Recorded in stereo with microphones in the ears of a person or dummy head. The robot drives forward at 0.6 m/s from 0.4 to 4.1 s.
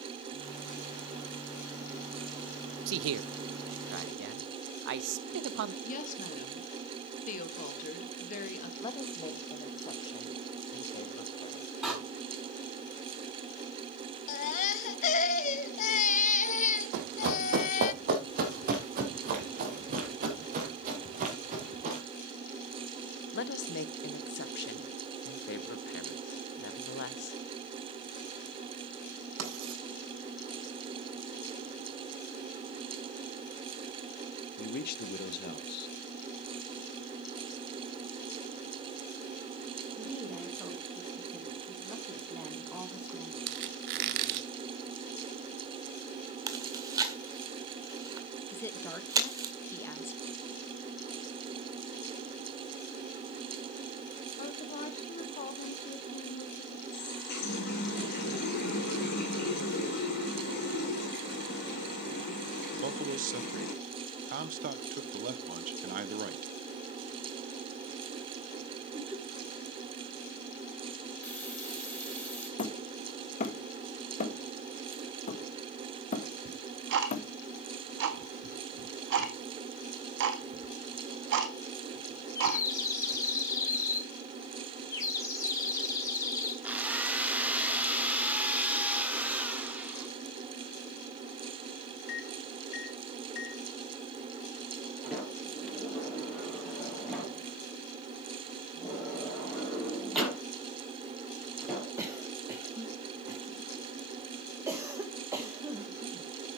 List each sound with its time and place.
2.9 s a man speaking: 70° right (ahead or behind), 0.6 m; by 5.7 s 50° right (ahead or behind), 0.8 m
5.8 s a woman speaking: 40° left (ahead or behind), 1.9 m
8.8 s a woman speaking: 35° left (ahead or behind), 1.7 m
11.8 s a door slam: 10° right (ahead or behind), 6.5 m
14.3 s a baby crying: 35° left (ahead or behind), 0.5 m
16.9 s running footsteps: 60° right (ahead or behind), 2.5 m; by 22.0 s 50° right (ahead or behind), 4.5 m
23.3 s a woman speaking: 45° left (ahead or behind), 0.8 m
29.4 s writing: 85° right, 4 m
34.6 s a man speaking: 45° left (ahead or behind), 0.7 m
40.0 s a woman speaking: centre (ahead or behind), 2 m
43.5 s a squeak: 55° right (ahead or behind), 0.6 m
46.5 s chewing: 25° right (ahead or behind), 1.8 m
48.5 s a woman speaking: 10° left (ahead or behind), 0.9 m
54.4 s a woman speaking: 40° left (ahead or behind), 1.2 m
56.9 s a running tap: 60° left (ahead or behind), 3.5 m
62.7 s a man speaking: 40° right (ahead or behind), 0.7 m
68.9 s laughter: 10° right (ahead or behind), 4 m
71.2 s frying: 5° left (ahead or behind), 5.5 m
72.6 s hammering: 45° left (ahead or behind), 1.7 m
76.5 s ticking: 50° right (ahead or behind), 1.4 m
82.3 s a bird: 15° left (ahead or behind), 3 m
86.6 s a drill: centre (ahead or behind), 1.3 m
92.1 s a microwave: 45° left (ahead or behind), 0.6 m
95.0 s a sliding door: 5° right (ahead or behind), 5 m
102.0 s a cough: 5° right (ahead or behind), 1.3 m